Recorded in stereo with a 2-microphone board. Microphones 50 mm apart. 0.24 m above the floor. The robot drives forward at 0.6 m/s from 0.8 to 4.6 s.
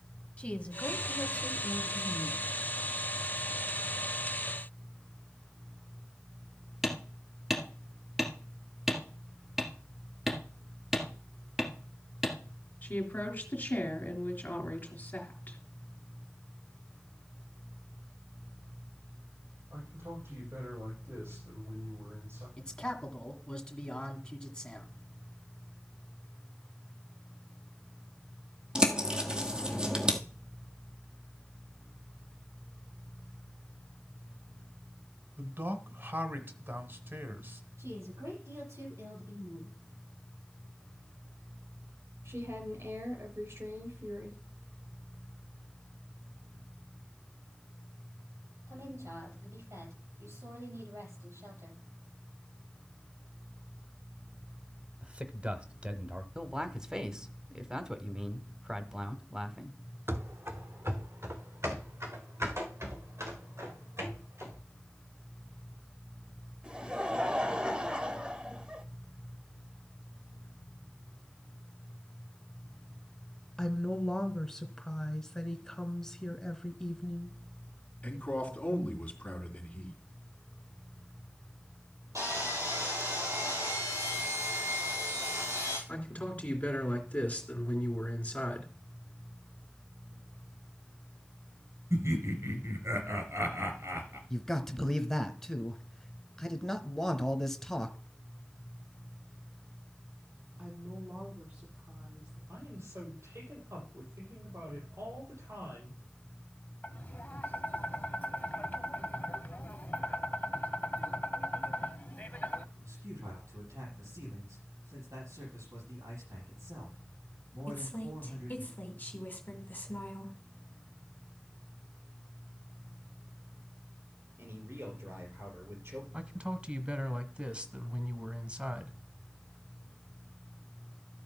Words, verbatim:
Çeyizi koy, hepsini örteyim. She approached the chair in which Aunt Rachel sat. I can talk to you better like this than when you were inside. Its capital was to be on Puget Sound. The dog hurried downstairs. She is a great deal too ill to be moved. She had an air of restrained fury. Come in, child, and be fed. You sorely need rest and shelter. A thick dust deadened our... He'll black his face, if that's what you mean, cried Blount, laughing. I'm no longer surprised that he comes here every evening. And Croft only was prouder than he. I can talk to you better like this than when you were inside. You've got to believe that, too. I did not want all this talk. I'm no longer surprised. I am so taken up with thinking about it all the time. Futile to attack the ceilings, since that surface was the ice pack itself. More it's than late. It's late, she whispered with a smile. Any real dry powder would choke. I can talk to you better like this than when you were inside.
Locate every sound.
0.4 s a woman speaking: 25° left (ahead or behind), 1.2 m; by 2.4 s 15° left (ahead or behind), 1.8 m
6.8 s hammering: 5° right (ahead or behind), 1.8 m
12.8 s a woman speaking: 35° left (ahead or behind), 3 m
19.7 s a man speaking: 65° right (ahead or behind), 6.5 m
22.6 s a man speaking: 15° left (ahead or behind), 1.8 m
28.8 s a bird: 20° right (ahead or behind), 1.3 m
35.4 s a man speaking: 45° right (ahead or behind), 1.5 m
37.8 s a woman speaking: 70° right (ahead or behind), 6.5 m
42.2 s a woman speaking: 60° right (ahead or behind), 4.5 m
48.7 s a woman speaking: 65° right (ahead or behind), 8 m
55.0 s a man speaking: 25° right (ahead or behind), 1.0 m
56.4 s a man speaking: 15° right (ahead or behind), 1.0 m
60.1 s running footsteps: 55° right (ahead or behind), 0.6 m; by 64.6 s 65° right (ahead or behind), 6.5 m
66.6 s laughter: 20° right (ahead or behind), 1.1 m
73.6 s a woman speaking: 10° left (ahead or behind), 1.3 m
78.0 s a man speaking: 25° left (ahead or behind), 2.5 m
82.2 s sawing: 90° right, 6.5 m
85.9 s a man speaking: 25° left (ahead or behind), 3 m
91.9 s laughter: 65° right (ahead or behind), 3.5 m
94.3 s a man speaking: 10° left (ahead or behind), 1.0 m
100.6 s a woman speaking: 30° right (ahead or behind), 2 m
102.5 s a woman speaking: 60° right (ahead or behind), 6.5 m
106.8 s tapping: 35° left (ahead or behind), 1.1 m
112.7 s a man speaking: 75° right (ahead or behind), 9 m
117.7 s a woman speaking: 35° left (ahead or behind), 1.9 m
124.4 s a man speaking: 55° right (ahead or behind), 5 m
126.1 s a man speaking: 20° right (ahead or behind), 1.0 m